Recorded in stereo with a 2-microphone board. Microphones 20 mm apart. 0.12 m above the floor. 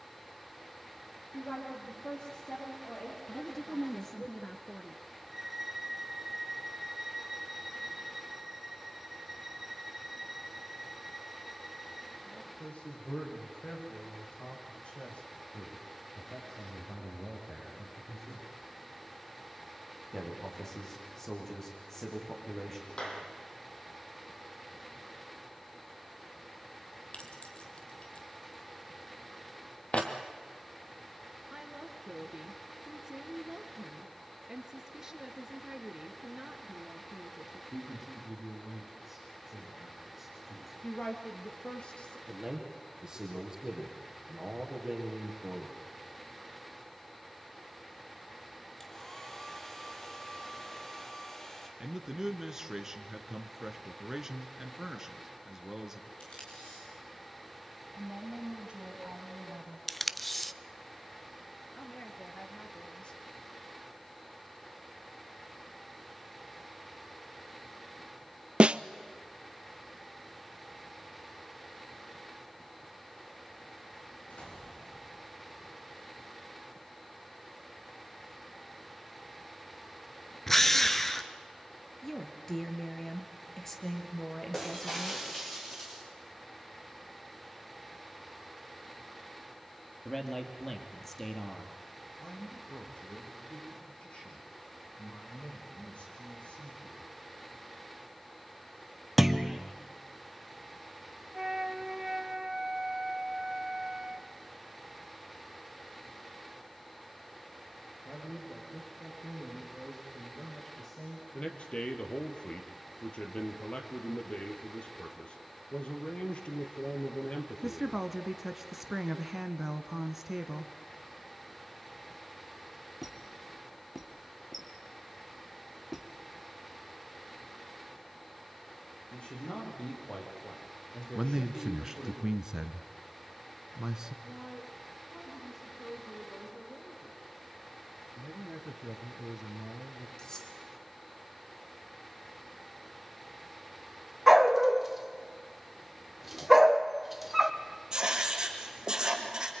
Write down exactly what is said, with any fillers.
He won over the first seven or eight. Maybe people may know something about forty. Place his burden carefully on the top of the chest. Good. Effects on your body welfare are to consider. There were officers, soldiers, civil population. I love Corby, sincerely love him, and suspicion of his integrity cannot be lacking to frequency with your wages, said the analyst. He rifled the first. At length, the signal was given, and all the ring leaned forward. And with the new administration had come fresh preparations and furnishings, as well as... And then they moved to an hourly level. America had happened. You're dear, Miriam, exclaimed Nora impulsively. The red light blinked and stayed on. I'm the daughter of a big magician. My name is Alcynthia. I believe that this afternoon was very much the same. The next day, the whole fleet, which had been collected in the bay for this purpose, was arranged in the form of an amphitheater. Mister Balderby touched the spring of a handbell upon his table. It should not be quite flat. When they had finished, the Queen said, My son. Why, how did you suppose we were going to arrange it? In every effort to open it was a man with...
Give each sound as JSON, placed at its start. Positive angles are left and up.
{"t": 1.3, "sound": "a woman speaking", "side_deg": 70, "distance_m": 4.5}
{"t": 3.3, "sound": "a woman speaking", "side_deg": 15, "distance_m": 1.3}
{"t": 5.3, "sound": "a violin", "side_deg": -5, "distance_m": 4.5}
{"t": 12.3, "sound": "a man speaking", "side_deg": 70, "distance_m": 7.0}
{"t": 15.5, "sound": "a man speaking", "side_deg": 15, "distance_m": 6.0}
{"t": 20.1, "sound": "a man speaking", "side_deg": 20, "distance_m": 6.5}
{"t": 22.9, "sound": "a clap", "side_deg": 50, "distance_m": 3.5}
{"t": 27.1, "sound": "keys jangling", "side_deg": 60, "distance_m": 2.5}
{"t": 31.5, "sound": "a woman speaking", "side_deg": -25, "distance_m": 2.5}
{"t": 37.7, "sound": "a man speaking", "side_deg": -10, "distance_m": 9.5}
{"t": 40.8, "sound": "a woman speaking", "side_deg": 60, "distance_m": 2.5}
{"t": 42.3, "sound": "a man speaking", "side_deg": -25, "distance_m": 4.0}
{"t": 48.8, "sound": "a hair dryer", "side_deg": 20, "distance_m": 3.0}
{"t": 51.8, "sound": "a man speaking", "side_deg": -20, "distance_m": 1.7}
{"t": 56.2, "sound": "tape being pulled", "side_deg": 70, "distance_m": 5.5}
{"t": 57.9, "sound": "a woman speaking", "side_deg": -60, "distance_m": 5.0}
{"t": 59.9, "sound": "tape being pulled", "side_deg": 5, "distance_m": 0.6}
{"t": 61.8, "sound": "a woman speaking", "side_deg": 55, "distance_m": 2.5}
{"t": 68.6, "sound": "a snare drum", "side_deg": -60, "distance_m": 0.5}
{"t": 74.3, "sound": "an explosion", "side_deg": 85, "distance_m": 7.0}
{"t": 80.5, "sound": "a drill", "side_deg": 15, "distance_m": 1.1}
{"t": 82.0, "sound": "a woman speaking", "side_deg": 20, "distance_m": 2.5}
{"t": 84.5, "sound": "breaking glass", "side_deg": 20, "distance_m": 6.5}
{"t": 90.0, "sound": "a man speaking", "side_deg": 15, "distance_m": 3.0}
{"t": 92.2, "sound": "a man speaking", "side_deg": 65, "distance_m": 6.5}
{"t": 99.2, "sound": "a clunk", "side_deg": -5, "distance_m": 1.0}
{"t": 101.3, "sound": "a flute", "side_deg": -20, "distance_m": 1.0}
{"t": 108.0, "sound": "a man speaking", "side_deg": 10, "distance_m": 5.0}
{"t": 111.3, "sound": "a man speaking", "side_deg": 60, "distance_m": 3.0}
{"t": 117.6, "sound": "a woman speaking", "side_deg": -10, "distance_m": 1.2}
{"t": 123.0, "sound": "a squeak", "side_deg": 0, "distance_m": 2.0}
{"t": 129.1, "sound": "a man speaking", "side_deg": 50, "distance_m": 6.5}
{"t": 131.2, "sound": "a man speaking", "side_deg": -25, "distance_m": 1.3}
{"t": 134.2, "sound": "a woman speaking", "side_deg": 0, "distance_m": 6.0}
{"t": 138.2, "sound": "a man speaking", "side_deg": -20, "distance_m": 2.0}
{"t": 140.2, "sound": "cutlery clinking", "side_deg": 35, "distance_m": 3.0}
{"t": 144.3, "sound": "a dog barking", "side_deg": -10, "distance_m": 1.2}
{"t": 147.9, "sound": "writing", "side_deg": -35, "distance_m": 3.5}